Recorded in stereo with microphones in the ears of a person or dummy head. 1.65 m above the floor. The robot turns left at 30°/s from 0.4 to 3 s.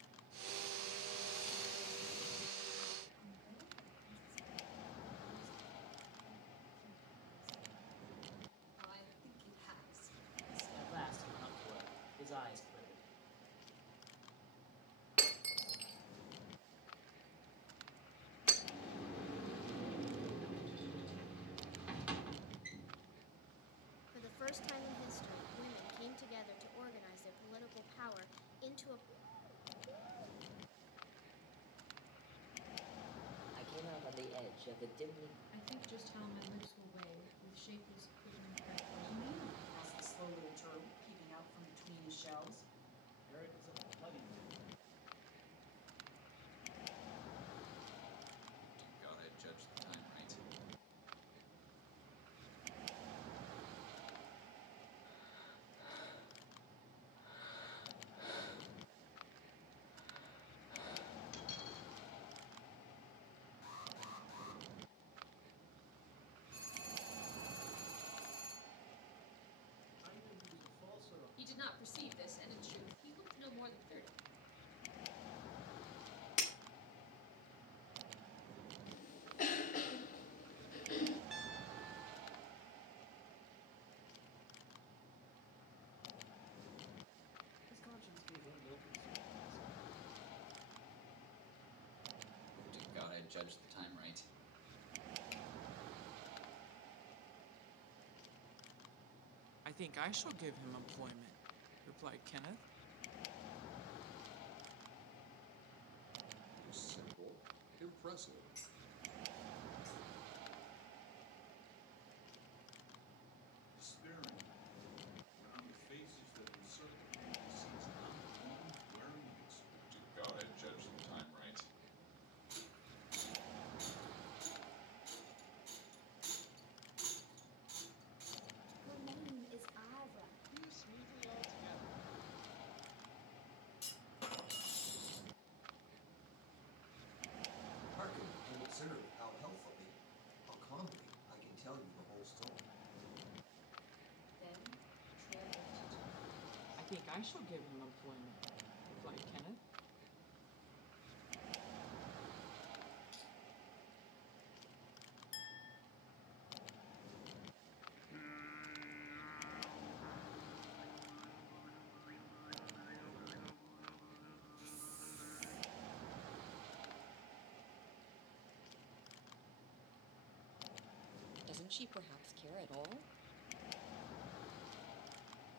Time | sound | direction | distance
3.2 | a woman speaking | 10° left (ahead or behind) | 8.5 m
8.8 | a man speaking | 60° right (ahead or behind) | 4 m
10.7 | a man speaking | 5° right (ahead or behind) | 4.5 m
15.2 | breaking glass | 10° right (ahead or behind) | 2.5 m
18.6 | a sliding door | 10° right (ahead or behind) | 2 m
24.1 | a woman speaking | 60° left (ahead or behind) | 0.7 m
29.1 | a bird | 55° right (ahead or behind) | 1.7 m
33.5 | a man speaking | centre (ahead or behind) | 1.9 m
35.5 | a woman speaking | 50° left (ahead or behind) | 3 m
38.9 | a woman speaking | 10° left (ahead or behind) | 6.5 m
43.3 | a man speaking | 5° left (ahead or behind) | 3 m
48.6 | a man speaking | 70° left (ahead or behind) | 1.9 m
55.0 | breathing | 20° left (ahead or behind) | 2.5 m
61.3 | a dropped coin | 65° left (ahead or behind) | 3.5 m
63.6 | an alarm | 50° left (ahead or behind) | 2.5 m
66.5 | a phone ringing | centre (ahead or behind) | 7 m
70.0 | a man speaking | 35° right (ahead or behind) | 3.5 m
71.4 | a woman speaking | 60° left (ahead or behind) | 2.5 m
76.4 | breaking glass | 35° left (ahead or behind) | 2 m
78.9 | a cough | 45° left (ahead or behind) | 0.9 m
81.3 | a piano | 5° right (ahead or behind) | 1.6 m
87.7 | a man speaking | 10° left (ahead or behind) | 1.7 m
92.6 | a man speaking | 30° right (ahead or behind) | 3 m
95.3 | a finger snap | 85° left | 1.1 m
99.7 | a woman speaking | 65° right (ahead or behind) | 0.6 m
106.6 | a man speaking | 60° right (ahead or behind) | 1.5 m
108.5 | cutlery clinking | 15° left (ahead or behind) | 7 m
113.8 | a man speaking | 55° left (ahead or behind) | 4 m
119.7 | a man speaking | 15° left (ahead or behind) | 9.5 m
122.5 | a rattle | 60° right (ahead or behind) | 6 m
128.8 | a woman speaking | 30° right (ahead or behind) | 3 m
130.5 | a woman speaking | 65° left (ahead or behind) | 1.3 m
133.8 | a clunk | 30° left (ahead or behind) | 1.0 m
138.0 | a man speaking | 15° left (ahead or behind) | 8.5 m
144.4 | a woman speaking | 40° left (ahead or behind) | 8 m
146.8 | a woman speaking | 5° left (ahead or behind) | 1.4 m
153.1 | crushing | 10° left (ahead or behind) | 4 m
155.3 | a clink | 65° left (ahead or behind) | 2 m
158.0 | singing | 10° left (ahead or behind) | 1.1 m
164.6 | a hiss | 40° right (ahead or behind) | 2.5 m
171.5 | a woman speaking | 30° right (ahead or behind) | 0.8 m